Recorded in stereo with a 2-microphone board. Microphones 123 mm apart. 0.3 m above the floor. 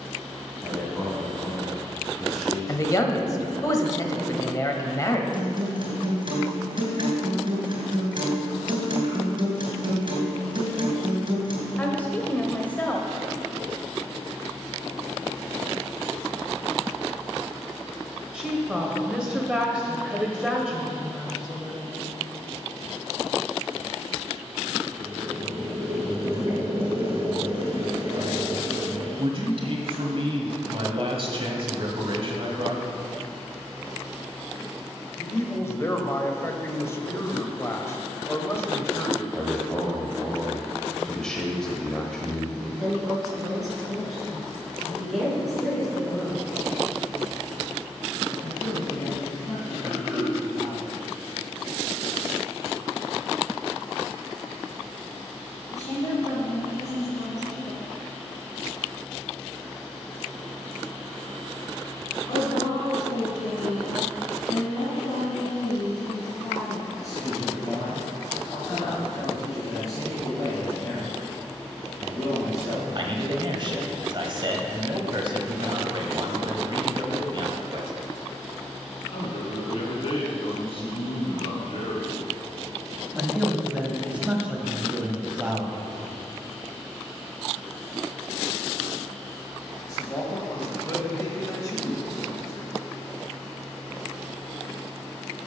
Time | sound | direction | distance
0.6 | a man speaking | centre (ahead or behind) | 1.7 m
2.7 | a man speaking | 30° left (ahead or behind) | 1.1 m
5.3 | a guitar | 45° right (ahead or behind) | 2.5 m
11.8 | a woman speaking | 15° left (ahead or behind) | 0.9 m
18.3 | a woman speaking | 10° right (ahead or behind) | 1.0 m
25.0 | boiling | 50° right (ahead or behind) | 3.5 m
29.2 | a man speaking | 50° right (ahead or behind) | 1.4 m
35.2 | a man speaking | 25° left (ahead or behind) | 0.9 m
39.4 | a man speaking | 5° left (ahead or behind) | 1.0 m
42.8 | a woman speaking | centre (ahead or behind) | 3.5 m
48.4 | a man speaking | 40° left (ahead or behind) | 2.5 m
49.8 | throat clearing | 25° right (ahead or behind) | 2 m
55.7 | a woman speaking | 70° left (ahead or behind) | 3.5 m
62.3 | a woman speaking | 55° left (ahead or behind) | 2.5 m
66.9 | a man speaking | 30° left (ahead or behind) | 3.5 m
73.0 | a man speaking | 45° right (ahead or behind) | 1.3 m
79.1 | a man speaking | 50° left (ahead or behind) | 2.5 m
83.1 | a man speaking | 10° right (ahead or behind) | 1.8 m
89.8 | a man speaking | 35° left (ahead or behind) | 1.5 m